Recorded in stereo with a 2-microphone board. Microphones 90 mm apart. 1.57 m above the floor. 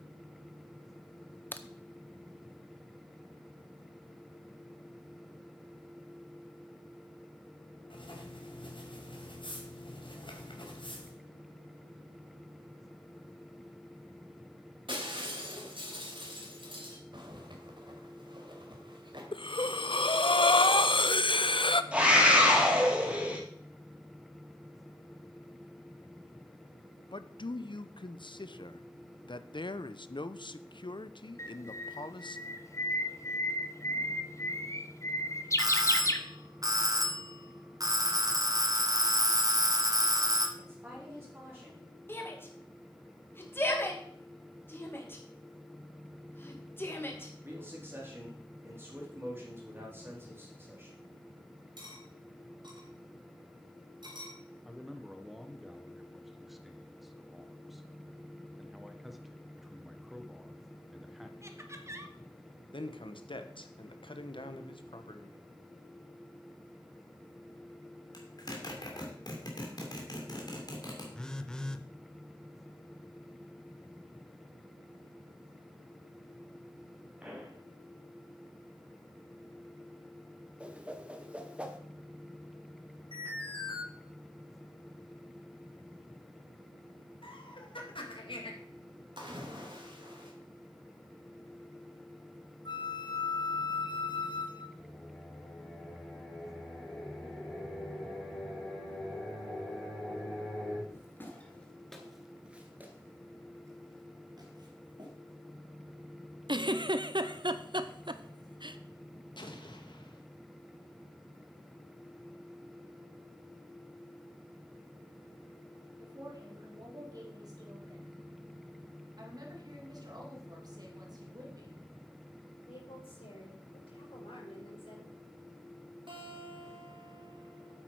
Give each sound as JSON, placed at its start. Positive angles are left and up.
{"t": 1.5, "sound": "a crack", "side_deg": 20, "distance_m": 0.7}
{"t": 7.9, "sound": "writing", "side_deg": 65, "distance_m": 2.5}
{"t": 14.9, "sound": "breaking glass", "side_deg": -70, "distance_m": 3.5}
{"t": 17.1, "sound": "a zipper", "side_deg": -60, "distance_m": 2.5}
{"t": 19.3, "sound": "breathing", "side_deg": 70, "distance_m": 0.5}
{"t": 21.9, "sound": "a scream", "side_deg": -15, "distance_m": 4.0}
{"t": 27.1, "sound": "a man speaking", "side_deg": 60, "distance_m": 0.6}
{"t": 31.4, "sound": "a bird", "side_deg": 30, "distance_m": 0.9}
{"t": 35.6, "sound": "a doorbell", "side_deg": -40, "distance_m": 1.3}
{"t": 40.6, "sound": "a woman speaking", "side_deg": -15, "distance_m": 3.5}
{"t": 42.1, "sound": "a shout", "side_deg": 25, "distance_m": 2.5}
{"t": 47.4, "sound": "a man speaking", "side_deg": -25, "distance_m": 3.5}
{"t": 51.8, "sound": "cutlery clinking", "side_deg": -55, "distance_m": 3.0}
{"t": 54.6, "sound": "a man speaking", "side_deg": 0, "distance_m": 1.1}
{"t": 61.4, "sound": "laughter", "side_deg": -30, "distance_m": 1.5}
{"t": 62.7, "sound": "a man speaking", "side_deg": 65, "distance_m": 1.1}
{"t": 68.1, "sound": "a zipper", "side_deg": 50, "distance_m": 2.5}
{"t": 71.2, "sound": "a phone buzzing", "side_deg": 10, "distance_m": 0.6}
{"t": 77.2, "sound": "a pop", "side_deg": -15, "distance_m": 3.0}
{"t": 80.6, "sound": "a whoosh", "side_deg": -15, "distance_m": 1.1}
{"t": 83.1, "sound": "an alarm", "side_deg": 75, "distance_m": 5.0}
{"t": 87.2, "sound": "laughter", "side_deg": 70, "distance_m": 2.5}
{"t": 89.2, "sound": "a splash", "side_deg": -60, "distance_m": 3.0}
{"t": 92.7, "sound": "a flute", "side_deg": 55, "distance_m": 1.1}
{"t": 94.8, "sound": "singing", "side_deg": 10, "distance_m": 6.0}
{"t": 100.9, "sound": "footsteps", "side_deg": 30, "distance_m": 1.9}
{"t": 106.5, "sound": "a giggle", "side_deg": -60, "distance_m": 0.6}
{"t": 109.4, "sound": "an explosion", "side_deg": 55, "distance_m": 1.4}
{"t": 116.0, "sound": "a woman speaking", "side_deg": -45, "distance_m": 3.5}
{"t": 119.2, "sound": "a woman speaking", "side_deg": -45, "distance_m": 2.5}
{"t": 122.7, "sound": "a woman speaking", "side_deg": 80, "distance_m": 5.0}
{"t": 126.1, "sound": "a guitar", "side_deg": -65, "distance_m": 3.5}